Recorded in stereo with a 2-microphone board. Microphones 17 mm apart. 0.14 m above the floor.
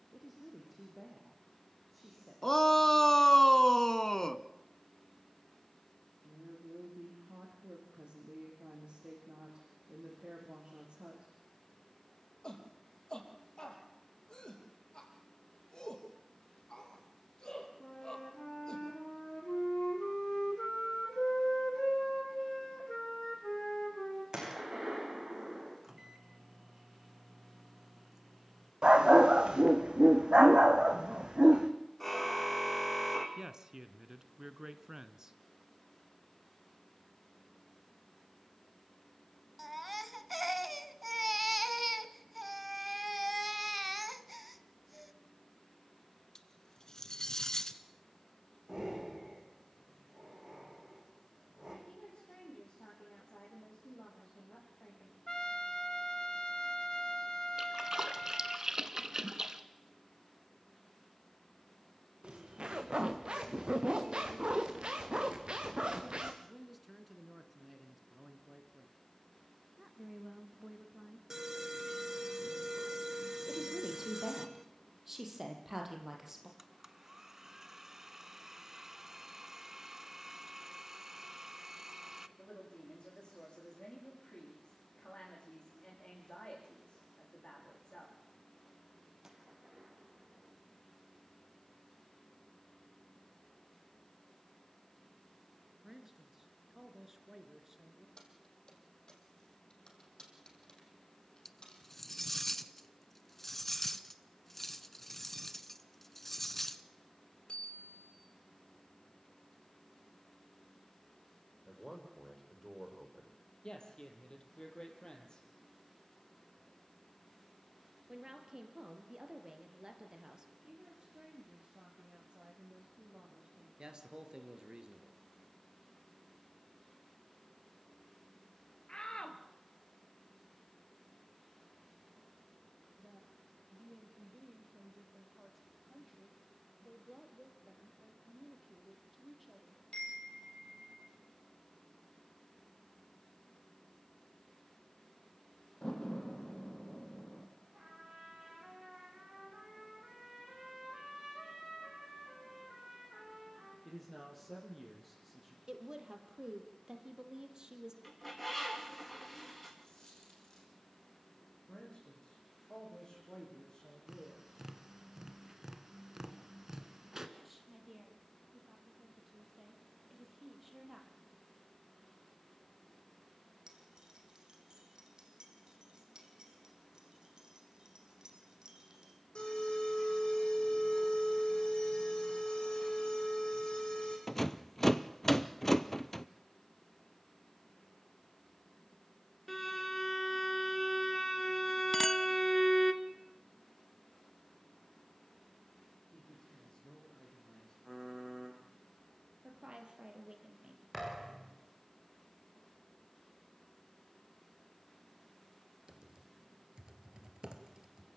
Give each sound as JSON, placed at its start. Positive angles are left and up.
{"t": 0.1, "sound": "a woman speaking", "side_deg": 0, "distance_m": 4.5}
{"t": 2.4, "sound": "a shout", "side_deg": 25, "distance_m": 1.2}
{"t": 6.2, "sound": "a woman speaking", "side_deg": -80, "distance_m": 5.5}
{"t": 12.4, "sound": "a shout", "side_deg": 50, "distance_m": 5.5}
{"t": 17.8, "sound": "a flute", "side_deg": 45, "distance_m": 5.0}
{"t": 24.3, "sound": "a gunshot", "side_deg": -50, "distance_m": 9.0}
{"t": 25.8, "sound": "a microwave", "side_deg": -30, "distance_m": 1.2}
{"t": 28.8, "sound": "a dog barking", "side_deg": -70, "distance_m": 2.0}
{"t": 32.0, "sound": "a car horn", "side_deg": 10, "distance_m": 3.5}
{"t": 33.4, "sound": "a man speaking", "side_deg": -30, "distance_m": 1.2}
{"t": 39.6, "sound": "a baby crying", "side_deg": 0, "distance_m": 0.9}
{"t": 46.4, "sound": "cutlery clinking", "side_deg": 40, "distance_m": 1.1}
{"t": 48.7, "sound": "breathing", "side_deg": -35, "distance_m": 7.0}
{"t": 51.9, "sound": "a woman speaking", "side_deg": 75, "distance_m": 6.5}
{"t": 55.3, "sound": "a trumpet", "side_deg": 50, "distance_m": 1.2}
{"t": 57.6, "sound": "a splash", "side_deg": -35, "distance_m": 1.5}
{"t": 62.2, "sound": "a zipper", "side_deg": -75, "distance_m": 2.5}
{"t": 66.4, "sound": "a man speaking", "side_deg": 0, "distance_m": 1.9}
{"t": 69.8, "sound": "a woman speaking", "side_deg": -10, "distance_m": 1.3}
{"t": 71.3, "sound": "an alarm", "side_deg": -30, "distance_m": 2.0}
{"t": 73.5, "sound": "a woman speaking", "side_deg": -20, "distance_m": 4.5}
{"t": 76.6, "sound": "a blender", "side_deg": -25, "distance_m": 1.0}
{"t": 82.4, "sound": "a woman speaking", "side_deg": 60, "distance_m": 9.0}
{"t": 89.2, "sound": "a gunshot", "side_deg": -35, "distance_m": 5.0}
{"t": 95.8, "sound": "a man speaking", "side_deg": -20, "distance_m": 2.0}
{"t": 98.2, "sound": "keys jangling", "side_deg": 50, "distance_m": 4.0}
{"t": 101.5, "sound": "cutlery clinking", "side_deg": 15, "distance_m": 0.8}
{"t": 107.5, "sound": "a bicycle bell", "side_deg": 70, "distance_m": 7.5}
{"t": 111.7, "sound": "a man speaking", "side_deg": 0, "distance_m": 6.0}
{"t": 113.6, "sound": "a man speaking", "side_deg": 50, "distance_m": 4.5}
{"t": 118.1, "sound": "a woman speaking", "side_deg": -40, "distance_m": 3.5}
{"t": 120.6, "sound": "a woman speaking", "side_deg": -75, "distance_m": 4.0}
{"t": 123.8, "sound": "a man speaking", "side_deg": -55, "distance_m": 3.0}
{"t": 128.9, "sound": "a shout", "side_deg": 55, "distance_m": 2.5}
{"t": 133.0, "sound": "a woman speaking", "side_deg": 0, "distance_m": 4.5}
{"t": 139.9, "sound": "a chime", "side_deg": 70, "distance_m": 5.0}
{"t": 145.8, "sound": "a door slam", "side_deg": 55, "distance_m": 3.5}
{"t": 147.7, "sound": "a trumpet", "side_deg": -45, "distance_m": 9.5}
{"t": 153.8, "sound": "a man speaking", "side_deg": 5, "distance_m": 4.0}
{"t": 155.7, "sound": "a woman speaking", "side_deg": -50, "distance_m": 3.5}
{"t": 158.0, "sound": "a bird", "side_deg": 10, "distance_m": 5.0}
{"t": 159.8, "sound": "a dropped coin", "side_deg": 45, "distance_m": 5.5}
{"t": 161.7, "sound": "a man speaking", "side_deg": 50, "distance_m": 8.5}
{"t": 164.1, "sound": "tapping", "side_deg": -30, "distance_m": 1.9}
{"t": 167.4, "sound": "a woman speaking", "side_deg": -10, "distance_m": 5.0}
{"t": 173.7, "sound": "keys jangling", "side_deg": -50, "distance_m": 3.5}
{"t": 179.3, "sound": "an alarm", "side_deg": 70, "distance_m": 9.0}
{"t": 184.3, "sound": "a rattle", "side_deg": 20, "distance_m": 0.8}
{"t": 189.5, "sound": "a violin", "side_deg": 15, "distance_m": 1.7}
{"t": 191.9, "sound": "a clink", "side_deg": 20, "distance_m": 0.6}
{"t": 196.1, "sound": "a man speaking", "side_deg": 45, "distance_m": 7.0}
{"t": 197.8, "sound": "typing on a keyboard", "side_deg": -5, "distance_m": 6.5}
{"t": 199.4, "sound": "a woman speaking", "side_deg": -70, "distance_m": 4.5}
{"t": 200.9, "sound": "a thud", "side_deg": -10, "distance_m": 9.0}
{"t": 205.9, "sound": "typing on a keyboard", "side_deg": -60, "distance_m": 2.5}